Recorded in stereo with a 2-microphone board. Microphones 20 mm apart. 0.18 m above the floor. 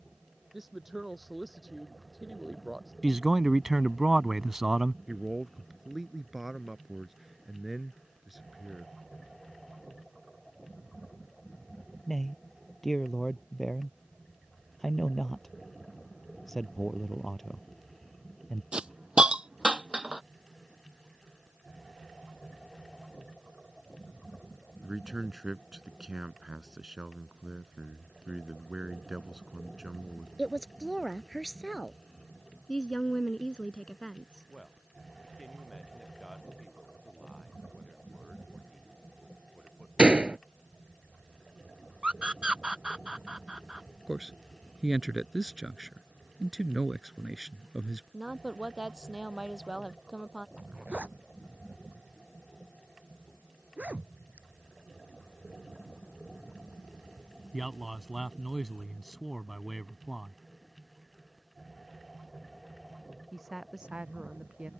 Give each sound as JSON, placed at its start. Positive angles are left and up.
{"t": 0.5, "sound": "a woman speaking", "side_deg": -10}
{"t": 3.0, "sound": "a man speaking", "side_deg": -20}
{"t": 5.1, "sound": "a man speaking", "side_deg": -10}
{"t": 12.1, "sound": "a man speaking", "side_deg": 15}
{"t": 18.7, "sound": "a hiss", "side_deg": -55}
{"t": 24.8, "sound": "a man speaking", "side_deg": -35}
{"t": 30.4, "sound": "a woman speaking", "side_deg": 15}
{"t": 32.7, "sound": "a woman speaking", "side_deg": 40}
{"t": 34.5, "sound": "a man speaking", "side_deg": 15}
{"t": 40.0, "sound": "a door slam", "side_deg": -60}
{"t": 42.0, "sound": "a scream", "side_deg": -45}
{"t": 44.1, "sound": "a man speaking", "side_deg": -25}
{"t": 48.1, "sound": "a woman speaking", "side_deg": -35}
{"t": 50.6, "sound": "a zipper", "side_deg": -85}
{"t": 57.5, "sound": "a man speaking", "side_deg": 0}
{"t": 63.3, "sound": "a woman speaking", "side_deg": -55}